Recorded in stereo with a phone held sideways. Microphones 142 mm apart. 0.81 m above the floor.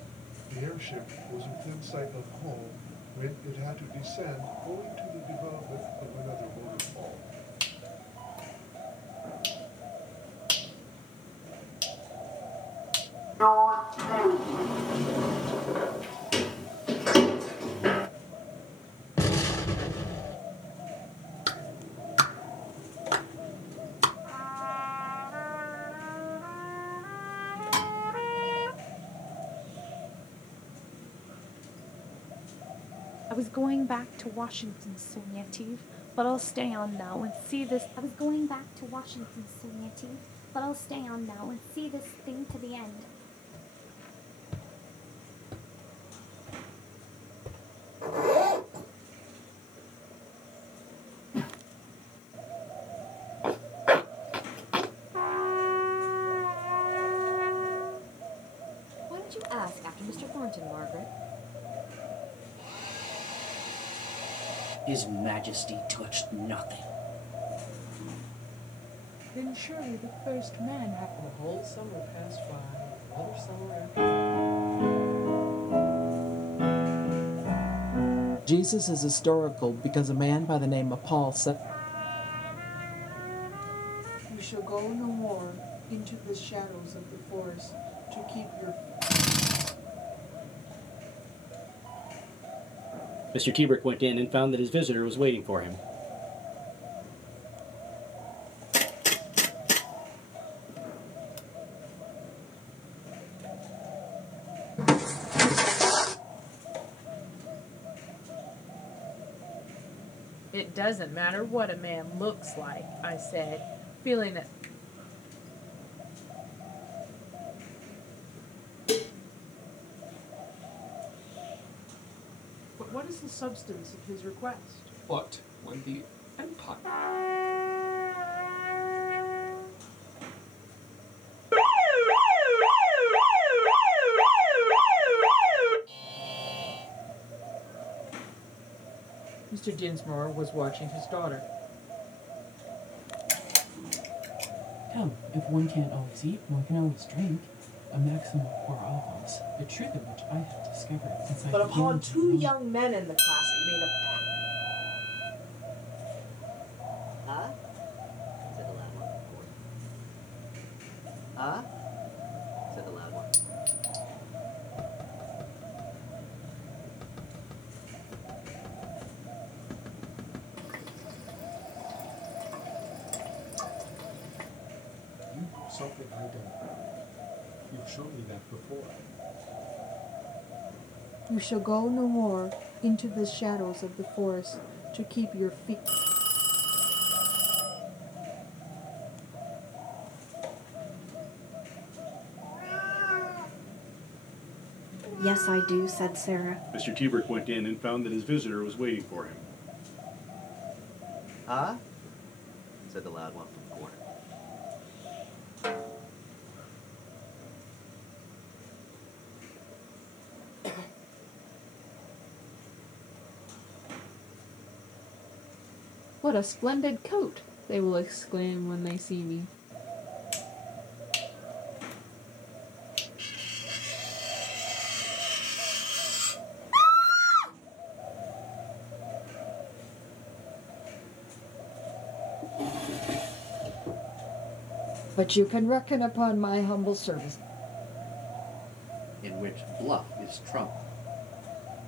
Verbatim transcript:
The airship was within sight of home when it had to descend owing to the development of another motor fault. I was going back to Washington, Sonyetiv, but I'll stay on now and see this. I was going back to Washington, Sonyetiv, but I'll stay on now and see this thing to the end. Why did you ask after Mister Thornton, Margaret? His Majesty touched nothing. Then surely the first man happened. The whole summer passed by, another summer after. Jesus is historical because a man by the name of Paul said, "You shall go no more into the shadows of the forest to keep your..." Mister Kubrick went in and found that his visitor was waiting for him. It doesn't matter what a man looks like, I said, feeling that... What is the substance of his request? What when the Empire... Mister Dinsmore was watching his daughter. Come, if one can't always eat, one can always drink. A maxim of poor Alphonse, a truth of which I have discovered since I... But upon two young men in the class, it made a... Huh? Said the loud one. Huh? Said the loud one. You do something I don't. You've shown me that before. You shall go no more into the shadows of the forest to keep your feet. Yes, I do, said Sarah. Mister Kubrick went in and found that his visitor was waiting for him. Huh? Said the loud one from the corner. What a splendid coat, they will exclaim when they see me. But you can reckon upon my humble service. In which bluff is trouble.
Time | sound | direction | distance
0.5 | a man speaking | 55° right (ahead or behind) | 1.5 m
6.8 | a finger snap | 30° right (ahead or behind) | 1.0 m
13.4 | a sliding door | centre (ahead or behind) | 0.6 m
19.2 | an explosion | 20° left (ahead or behind) | 0.9 m
21.5 | a clap | 55° right (ahead or behind) | 1.2 m
24.2 | a trumpet | 15° right (ahead or behind) | 0.8 m
27.7 | dishes clattering | 45° right (ahead or behind) | 1.3 m
33.3 | a woman speaking | 5° left (ahead or behind) | 0.6 m
38.0 | a woman speaking | 30° left (ahead or behind) | 0.7 m
42.5 | footsteps | 50° left (ahead or behind) | 1.3 m
48.0 | a zipper | 90° right | 1.7 m
51.3 | a whoosh | 10° left (ahead or behind) | 0.5 m
53.4 | a zipper | 10° right (ahead or behind) | 1.0 m
55.1 | a trumpet | 50° right (ahead or behind) | 0.7 m
59.1 | a woman speaking | 35° right (ahead or behind) | 0.8 m
62.5 | a hair dryer | 70° right (ahead or behind) | 1.6 m
64.9 | a man speaking | 65° right (ahead or behind) | 1.6 m
69.3 | a woman speaking | 25° right (ahead or behind) | 0.5 m
71.2 | a woman speaking | 55° left (ahead or behind) | 1.3 m
74.0 | a piano | 55° right (ahead or behind) | 1.8 m
78.5 | a woman speaking | 30° left (ahead or behind) | 0.5 m
81.6 | a trumpet | 65° right (ahead or behind) | 1.5 m
84.3 | a woman speaking | 45° left (ahead or behind) | 1.5 m
89.0 | a drill | 5° left (ahead or behind) | 0.7 m
93.3 | a man speaking | 40° right (ahead or behind) | 0.6 m
98.7 | a gunshot | 60° left (ahead or behind) | 0.7 m
104.8 | crushing | centre (ahead or behind) | 0.6 m
110.5 | a woman speaking | 20° left (ahead or behind) | 0.6 m
114.6 | a finger snap | 50° left (ahead or behind) | 1.3 m
118.9 | dishes clattering | 45° left (ahead or behind) | 0.5 m
122.8 | a woman speaking | 10° left (ahead or behind) | 1.0 m
125.1 | a man speaking | 40° left (ahead or behind) | 1.6 m
126.8 | a trumpet | 55° left (ahead or behind) | 1.1 m
131.5 | an alarm | 15° right (ahead or behind) | 1.1 m
135.9 | a buzzer | 50° right (ahead or behind) | 1.5 m
139.5 | a woman speaking | 30° left (ahead or behind) | 0.9 m
143.3 | a camera shutter | 55° left (ahead or behind) | 1.5 m
144.9 | a woman speaking | 75° right (ahead or behind) | 2 m
151.5 | a woman speaking | 60° right (ahead or behind) | 2 m
153.2 | a bell | 40° left (ahead or behind) | 1.2 m
157.2 | a man speaking | 50° right (ahead or behind) | 2 m
161.4 | a man speaking | 35° left (ahead or behind) | 1.0 m
163.3 | a clink | 70° right (ahead or behind) | 0.8 m
164.8 | tapping | centre (ahead or behind) | 0.9 m
170.6 | a running tap | 30° right (ahead or behind) | 0.9 m
175.3 | a man speaking | 60° right (ahead or behind) | 2.5 m
181.3 | a woman speaking | 30° left (ahead or behind) | 0.5 m
185.8 | a phone ringing | 25° left (ahead or behind) | 0.9 m
192.4 | a cat meowing | 55° left (ahead or behind) | 0.7 m
195.2 | a woman speaking | 60° right (ahead or behind) | 1.2 m
196.7 | a man speaking | 5° left (ahead or behind) | 0.9 m
201.5 | a man speaking | centre (ahead or behind) | 0.6 m
205.6 | a snare drum | 15° right (ahead or behind) | 0.8 m
210.6 | a cough | 45° left (ahead or behind) | 1.2 m
216.2 | a woman speaking | 30° left (ahead or behind) | 0.5 m
220.3 | a finger snap | 45° left (ahead or behind) | 0.8 m
223.2 | cutlery clinking | 70° right (ahead or behind) | 1.6 m
226.7 | a scream | 25° left (ahead or behind) | 0.6 m
232.4 | a drawer | 45° right (ahead or behind) | 0.9 m
235.2 | a woman speaking | 45° left (ahead or behind) | 0.6 m
239.2 | a man speaking | 70° right (ahead or behind) | 1.5 m